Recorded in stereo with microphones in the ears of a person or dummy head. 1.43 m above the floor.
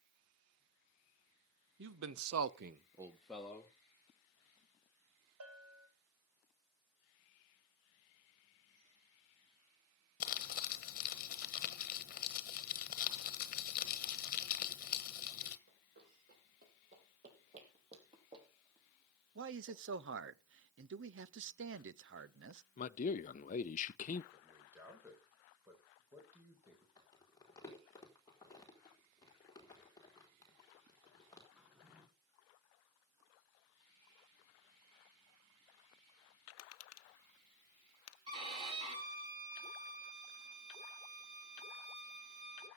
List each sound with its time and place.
1.8 s a man speaking: 65° right (ahead or behind), 1.3 m; by 3.7 s 10° left (ahead or behind), 1.7 m
5.4 s a bell: 80° right, 2.5 m
10.2 s crumpling: 45° left (ahead or behind), 1.2 m
15.7 s running footsteps: 55° right (ahead or behind), 4 m; by 19.8 s 15° right (ahead or behind), 4.5 m
19.4 s a man speaking: 60° right (ahead or behind), 0.6 m
22.8 s a man speaking: 40° left (ahead or behind), 0.6 m
24.3 s a man speaking: 10° right (ahead or behind), 5 m
27.0 s crumpling: 20° left (ahead or behind), 3.5 m
31.6 s a drawer: 5° right (ahead or behind), 1.3 m
36.5 s tapping: 75° left (ahead or behind), 0.8 m
38.3 s a violin: 30° right (ahead or behind), 4 m